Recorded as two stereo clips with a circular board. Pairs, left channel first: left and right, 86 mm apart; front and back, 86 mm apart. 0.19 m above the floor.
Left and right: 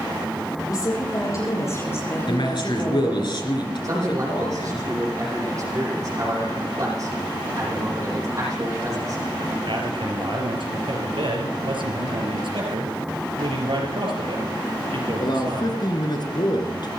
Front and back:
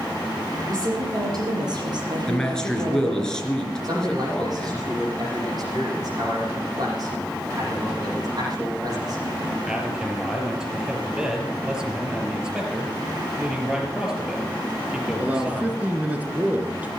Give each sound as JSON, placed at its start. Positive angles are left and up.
{"t": 0.7, "sound": "a woman speaking", "azimuth_deg": 135, "distance_m": 6.0}
{"t": 2.3, "sound": "a man speaking", "azimuth_deg": 80, "distance_m": 3.5}
{"t": 3.8, "sound": "a man speaking", "azimuth_deg": -140, "distance_m": 8.0}
{"t": 9.7, "sound": "a man speaking", "azimuth_deg": -100, "distance_m": 4.0}
{"t": 15.2, "sound": "a man speaking", "azimuth_deg": 110, "distance_m": 2.0}